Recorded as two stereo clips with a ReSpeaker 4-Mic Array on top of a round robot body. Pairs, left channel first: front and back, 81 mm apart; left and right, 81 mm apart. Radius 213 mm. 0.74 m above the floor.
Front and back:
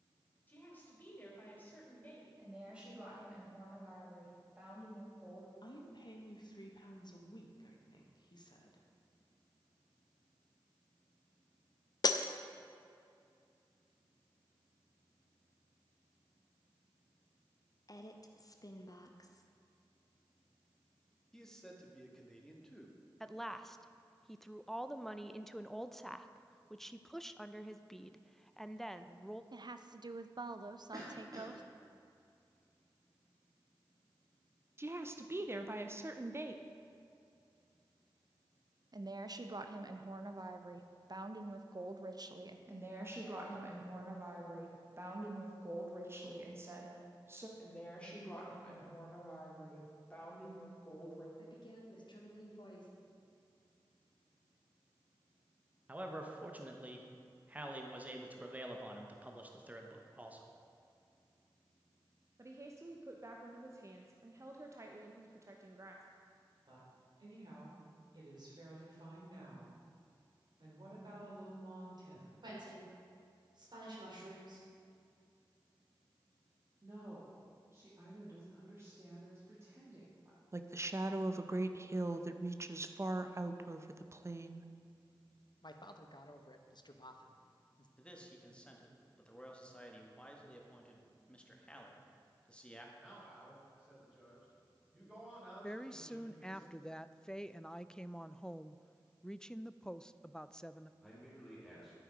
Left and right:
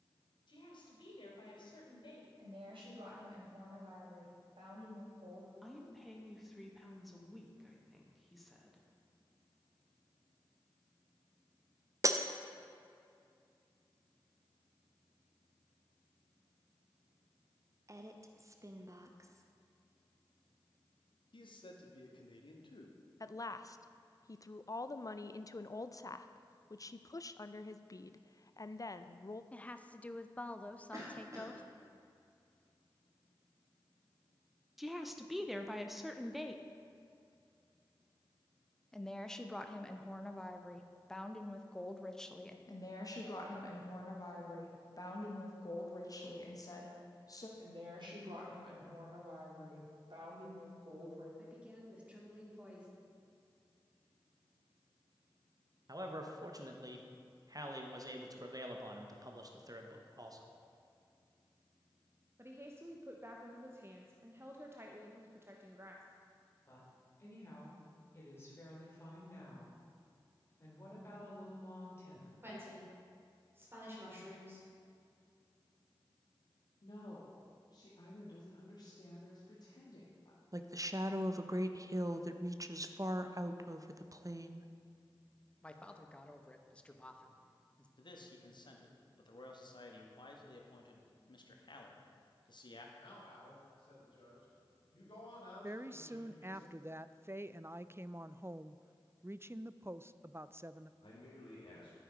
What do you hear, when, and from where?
0.5 s a woman speaking: 70° left, 3.5 m
2.4 s a woman speaking: 105° right, 4.5 m
5.6 s a woman speaking: straight ahead, 1.8 m
12.0 s breaking glass: 40° right, 0.5 m
17.9 s a woman speaking: 40° right, 0.9 m
21.3 s a man speaking: 85° left, 1.6 m
23.2 s a woman speaking: 85° left, 0.7 m
29.5 s a woman speaking: 160° left, 0.7 m
30.9 s a cough: 140° right, 2.5 m
34.8 s a woman speaking: 175° right, 1.0 m
38.9 s a woman speaking: 175° left, 1.0 m
42.7 s a woman speaking: 125° left, 1.6 m
47.6 s a woman speaking: 75° right, 3.5 m
51.4 s a woman speaking: 15° right, 2.5 m
55.9 s a man speaking: 110° right, 1.2 m
62.4 s a woman speaking: 140° right, 1.0 m
66.7 s a woman speaking: 150° left, 4 m
72.4 s a woman speaking: 150° right, 3.5 m
76.8 s a woman speaking: 125° left, 1.8 m
80.5 s a woman speaking: 130° right, 0.8 m
85.6 s a man speaking: 15° left, 1.1 m
88.0 s a man speaking: 75° left, 1.7 m
93.0 s a man speaking: 105° left, 4.5 m
95.6 s a woman speaking: 70° right, 0.5 m
101.0 s a man speaking: 85° left, 3.5 m